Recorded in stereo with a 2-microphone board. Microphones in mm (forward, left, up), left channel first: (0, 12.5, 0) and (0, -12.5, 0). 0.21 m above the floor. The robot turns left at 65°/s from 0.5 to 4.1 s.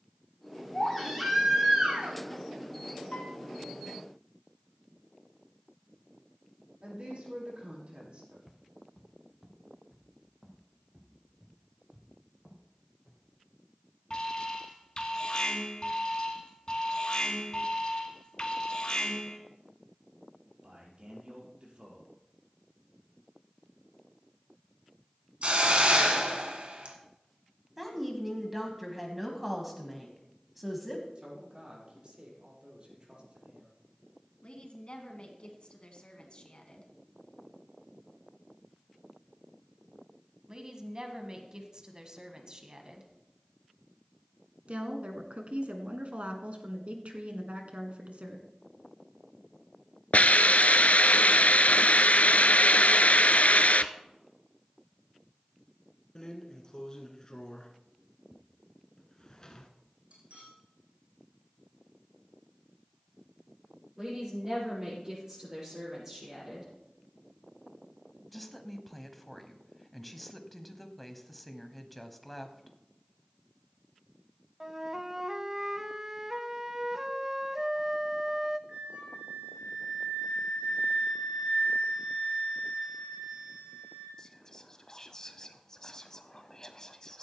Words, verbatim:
And these were the contents of by Daniel Defoe. That evening, the doctor had no calls to make, so Zip. So will God keep safe all those who trust in him. Ladies never make gifts to their servants, she added. Ladies never make gifts to their servants, she added. Still, there were cookies and wonderful apples from the big tree in the backyard for dessert. Opening and closing a drawer. Ladies never make gifts to their servants, she added. Just let me play it for you. And she slipped into the place the singer had just left.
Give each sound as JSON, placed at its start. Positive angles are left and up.
{"t": 0.7, "sound": "a baby crying", "azimuth_deg": 30, "distance_m": 5.0}
{"t": 3.1, "sound": "a piano", "side_deg": 55, "distance_m": 2.5}
{"t": 6.8, "sound": "a woman speaking", "side_deg": -45, "distance_m": 7.0}
{"t": 8.5, "sound": "footsteps", "side_deg": 0, "distance_m": 1.2}
{"t": 14.1, "sound": "an alarm", "side_deg": 35, "distance_m": 2.5}
{"t": 20.6, "sound": "a man speaking", "side_deg": -45, "distance_m": 5.5}
{"t": 25.4, "sound": "a hiss", "side_deg": -55, "distance_m": 1.9}
{"t": 27.8, "sound": "a woman speaking", "side_deg": -5, "distance_m": 1.6}
{"t": 31.1, "sound": "a man speaking", "side_deg": -40, "distance_m": 6.0}
{"t": 34.4, "sound": "a woman speaking", "side_deg": 45, "distance_m": 2.0}
{"t": 40.5, "sound": "a woman speaking", "side_deg": -30, "distance_m": 1.6}
{"t": 44.7, "sound": "a woman speaking", "side_deg": -60, "distance_m": 1.8}
{"t": 50.1, "sound": "a hiss", "side_deg": 75, "distance_m": 0.5}
{"t": 56.1, "sound": "a drawer", "side_deg": 25, "distance_m": 1.5}
{"t": 60.1, "sound": "cutlery clinking", "side_deg": -65, "distance_m": 7.5}
{"t": 64.0, "sound": "a woman speaking", "side_deg": -20, "distance_m": 6.0}
{"t": 68.3, "sound": "a woman speaking", "side_deg": 5, "distance_m": 1.1}
{"t": 74.6, "sound": "a flute", "side_deg": -15, "distance_m": 0.5}
{"t": 78.7, "sound": "a flute", "side_deg": -65, "distance_m": 4.5}
{"t": 84.2, "sound": "whispering", "side_deg": 25, "distance_m": 1.0}